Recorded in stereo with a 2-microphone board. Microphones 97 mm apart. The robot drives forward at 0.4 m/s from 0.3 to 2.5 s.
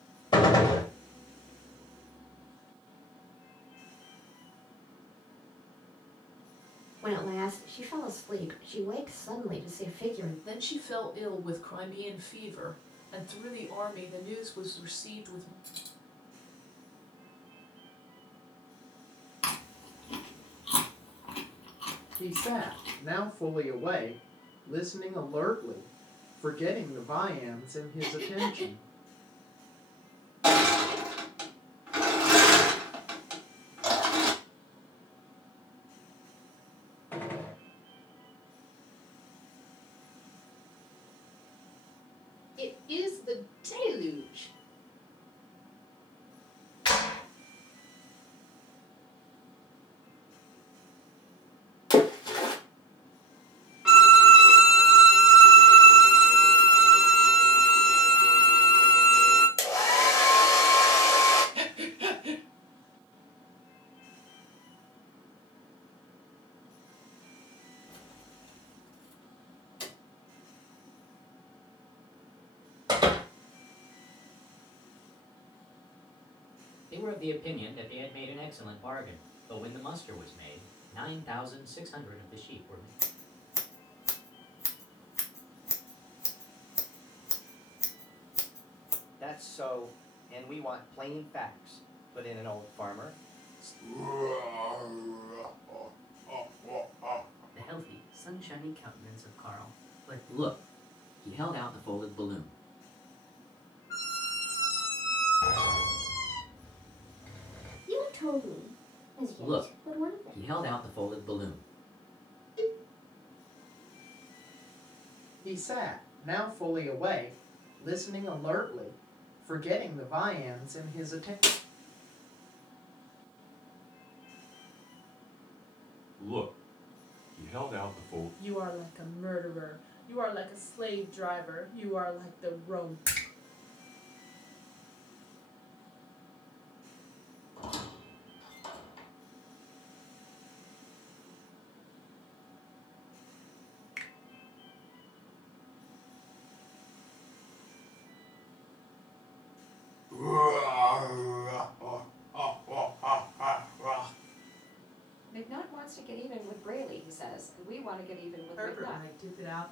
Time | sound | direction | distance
0.3 | a gunshot | 50° left (ahead or behind) | 0.6 m
7.0 | a woman speaking | 5° right (ahead or behind) | 1.8 m
10.4 | a woman speaking | 50° left (ahead or behind) | 1.8 m
15.6 | a dropped coin | 40° left (ahead or behind) | 1.4 m
19.4 | chewing | 70° left (ahead or behind) | 0.6 m
22.2 | a woman speaking | 25° left (ahead or behind) | 0.9 m
28.0 | breathing | 5° right (ahead or behind) | 1.3 m
30.4 | crushing | 15° right (ahead or behind) | 1.4 m
37.1 | a gunshot | 15° left (ahead or behind) | 0.6 m
42.6 | a woman speaking | 35° left (ahead or behind) | 1.2 m
46.9 | a clap | 50° left (ahead or behind) | 1.2 m
51.9 | a splash | 45° left (ahead or behind) | 0.7 m
53.9 | a violin | 5° right (ahead or behind) | 0.6 m
59.6 | a hair dryer | 30° left (ahead or behind) | 0.7 m
61.5 | breathing | 70° right (ahead or behind) | 0.6 m
67.9 | keys jangling | 55° left (ahead or behind) | 1.3 m
72.9 | a door slam | 40° right (ahead or behind) | 0.9 m
76.9 | a man speaking | 35° left (ahead or behind) | 1.6 m
83.0 | scissors | 30° left (ahead or behind) | 0.6 m
89.2 | a man speaking | 5° left (ahead or behind) | 1.4 m
93.8 | laughter | 5° left (ahead or behind) | 1.0 m
97.5 | a man speaking | 5° left (ahead or behind) | 1.8 m
100.3 | a man speaking | 40° left (ahead or behind) | 1.5 m
103.9 | a squeak | 35° left (ahead or behind) | 0.9 m
105.4 | a sliding door | 15° left (ahead or behind) | 0.6 m
107.9 | a woman speaking | 30° right (ahead or behind) | 1.3 m
109.4 | a man speaking | 25° left (ahead or behind) | 1.5 m
112.6 | a cowbell | 45° left (ahead or behind) | 1.7 m
115.4 | a woman speaking | 25° right (ahead or behind) | 1.2 m
121.4 | a snare drum | 45° right (ahead or behind) | 1.1 m
126.2 | a man speaking | 10° right (ahead or behind) | 0.9 m
128.4 | a woman speaking | 25° left (ahead or behind) | 0.7 m
133.1 | a splash | 20° left (ahead or behind) | 0.9 m
137.6 | a squeak | 60° left (ahead or behind) | 0.5 m
144.0 | a finger snap | 5° right (ahead or behind) | 0.5 m
150.1 | laughter | 5° left (ahead or behind) | 0.9 m
155.3 | a woman speaking | 25° left (ahead or behind) | 1.2 m
158.6 | a woman speaking | 45° left (ahead or behind) | 1.9 m